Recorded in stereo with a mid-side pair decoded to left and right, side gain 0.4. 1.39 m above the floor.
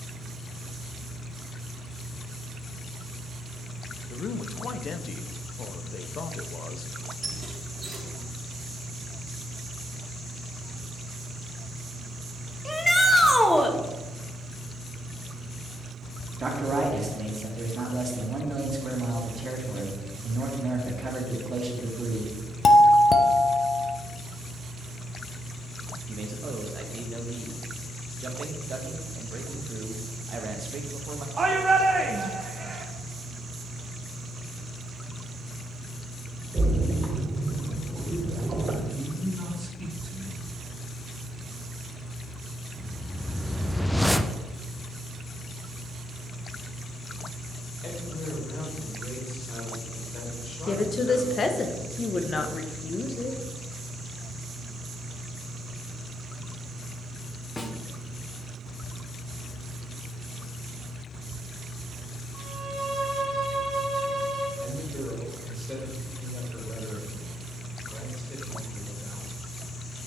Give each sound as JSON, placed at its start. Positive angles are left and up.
{"t": 4.1, "sound": "a man speaking", "azimuth_deg": 60, "distance_m": 0.5}
{"t": 7.2, "sound": "a squeak", "azimuth_deg": -25, "distance_m": 2.5}
{"t": 12.7, "sound": "a shout", "azimuth_deg": 10, "distance_m": 1.3}
{"t": 16.4, "sound": "a man speaking", "azimuth_deg": -35, "distance_m": 2.5}
{"t": 22.6, "sound": "a doorbell", "azimuth_deg": 50, "distance_m": 0.6}
{"t": 26.1, "sound": "a man speaking", "azimuth_deg": -50, "distance_m": 1.3}
{"t": 31.4, "sound": "a shout", "azimuth_deg": -35, "distance_m": 0.9}
{"t": 36.5, "sound": "a splash", "azimuth_deg": -40, "distance_m": 3.0}
{"t": 38.9, "sound": "a man speaking", "azimuth_deg": -25, "distance_m": 2.5}
{"t": 42.8, "sound": "a whoosh", "azimuth_deg": 5, "distance_m": 0.5}
{"t": 47.8, "sound": "a man speaking", "azimuth_deg": 60, "distance_m": 3.0}
{"t": 50.7, "sound": "a woman speaking", "azimuth_deg": 45, "distance_m": 0.9}
{"t": 57.6, "sound": "a snare drum", "azimuth_deg": 20, "distance_m": 1.1}
{"t": 62.3, "sound": "a violin", "azimuth_deg": -30, "distance_m": 2.0}
{"t": 64.6, "sound": "a man speaking", "azimuth_deg": 20, "distance_m": 2.0}